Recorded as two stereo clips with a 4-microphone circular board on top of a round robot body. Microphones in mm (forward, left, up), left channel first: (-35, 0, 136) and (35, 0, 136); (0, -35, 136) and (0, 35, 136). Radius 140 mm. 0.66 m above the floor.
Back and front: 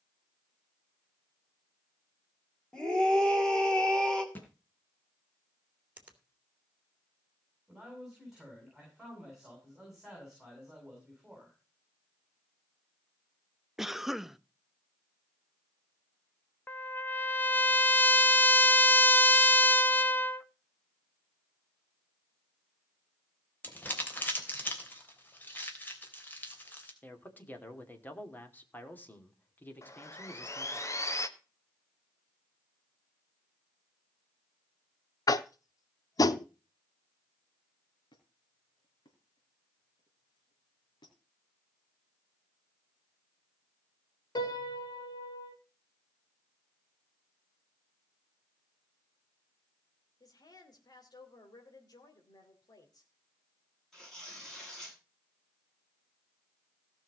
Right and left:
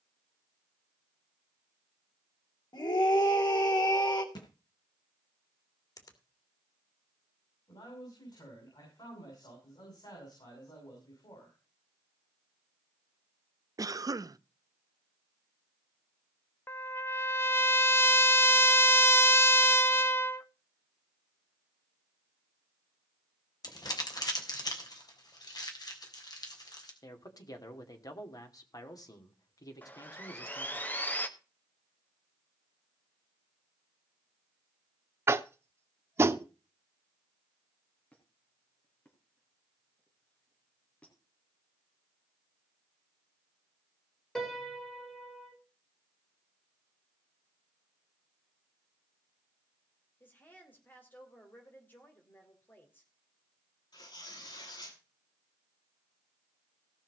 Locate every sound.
2.7 s a scream: 100° right, 2.5 m
4.3 s a thud: 115° right, 3 m
6.0 s a finger snap: 70° right, 2.5 m
7.7 s a man speaking: 85° right, 7.5 m
13.8 s a cough: 85° left, 0.8 m
16.7 s a trumpet: 130° right, 1.1 m
23.6 s crumpling: 115° right, 3.5 m
27.0 s a man speaking: 115° right, 2.5 m
29.8 s sawing: 150° right, 1.7 m
35.3 s tapping: 145° left, 0.8 m
38.1 s a squeak: 160° right, 3 m
44.4 s a piano: 175° right, 3.5 m
50.2 s a woman speaking: 155° right, 3 m
53.9 s tearing paper: 95° right, 9.5 m